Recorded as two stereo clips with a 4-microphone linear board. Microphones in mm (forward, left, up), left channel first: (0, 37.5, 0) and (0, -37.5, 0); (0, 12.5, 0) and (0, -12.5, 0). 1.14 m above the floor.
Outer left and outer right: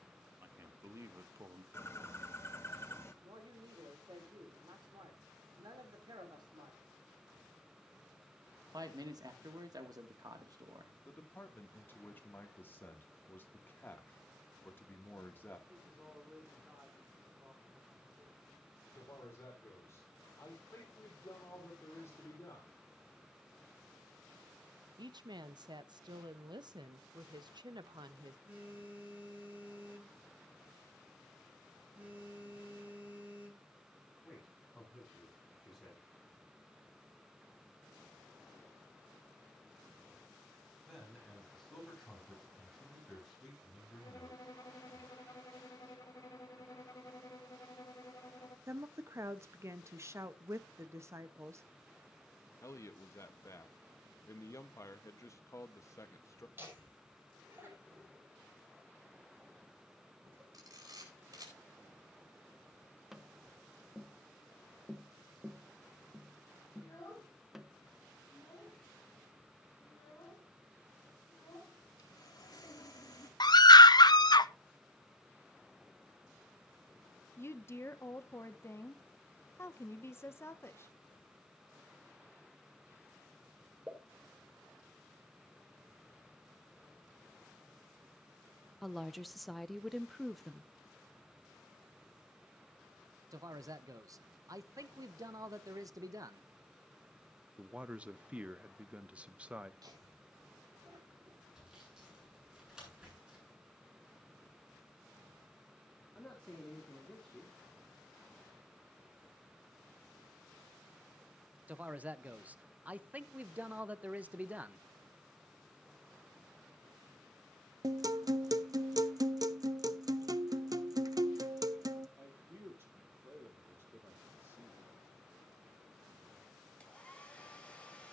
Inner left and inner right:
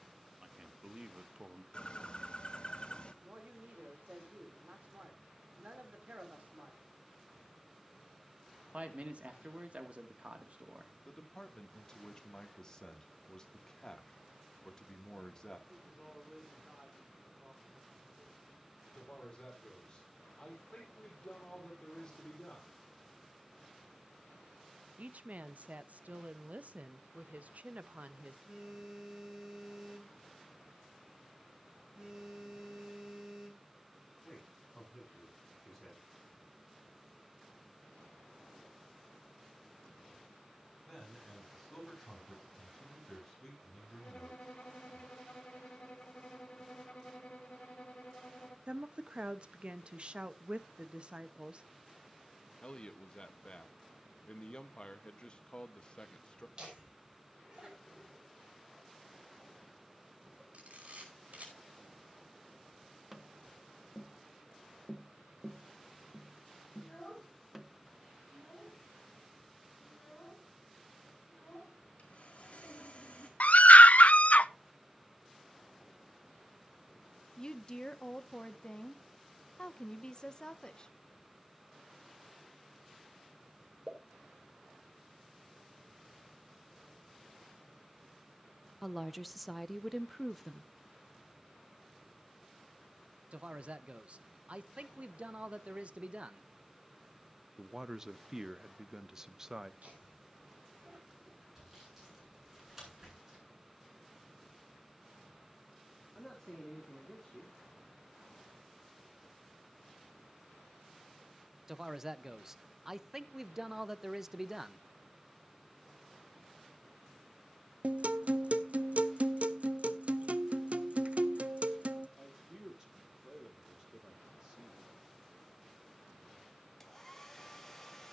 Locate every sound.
0.4 s a man speaking: 30° right (ahead or behind), 1.3 m; by 1.6 s 55° right (ahead or behind), 0.8 m
1.7 s a bird: 35° left (ahead or behind), 1.7 m
3.2 s a man speaking: 75° right (ahead or behind), 3 m
8.7 s a man speaking: 60° right (ahead or behind), 2 m
11.1 s a man speaking: 25° left (ahead or behind), 2 m
15.7 s a man speaking: 25° right (ahead or behind), 4 m
18.9 s a man speaking: 35° left (ahead or behind), 4 m
25.0 s a woman speaking: 70° right (ahead or behind), 0.9 m
28.4 s a phone buzzing: 20° right (ahead or behind), 3 m
34.2 s a man speaking: centre (ahead or behind), 9.5 m
40.9 s a man speaking: centre (ahead or behind), 8.5 m
44.0 s a violin: 50° left (ahead or behind), 1.3 m
48.7 s a woman speaking: 40° right (ahead or behind), 0.9 m
52.6 s a man speaking: 40° left (ahead or behind), 1.1 m
56.6 s laughter: 30° right (ahead or behind), 6.5 m
60.5 s a camera shutter: 60° right (ahead or behind), 4.5 m
63.1 s tapping: 5° right (ahead or behind), 1.0 m
66.8 s a child speaking: 30° left (ahead or behind), 6.5 m
72.0 s sawing: 50° left (ahead or behind), 3.5 m
73.4 s a scream: 65° left (ahead or behind), 0.8 m
77.4 s a woman speaking: 30° left (ahead or behind), 0.9 m
83.9 s a pop: 20° right (ahead or behind), 2.5 m
88.8 s a woman speaking: centre (ahead or behind), 0.6 m
93.3 s a man speaking: 50° right (ahead or behind), 0.8 m
97.6 s a man speaking: 20° right (ahead or behind), 0.7 m
99.8 s laughter: 65° right (ahead or behind), 3.5 m
101.5 s sawing: 10° right (ahead or behind), 8.5 m
106.2 s a man speaking: 10° left (ahead or behind), 2.5 m
111.7 s a man speaking: 20° right (ahead or behind), 0.8 m
117.8 s a guitar: 55° right (ahead or behind), 0.5 m
122.2 s a man speaking: 30° right (ahead or behind), 1.8 m
126.8 s a hair dryer: 15° left (ahead or behind), 1.4 m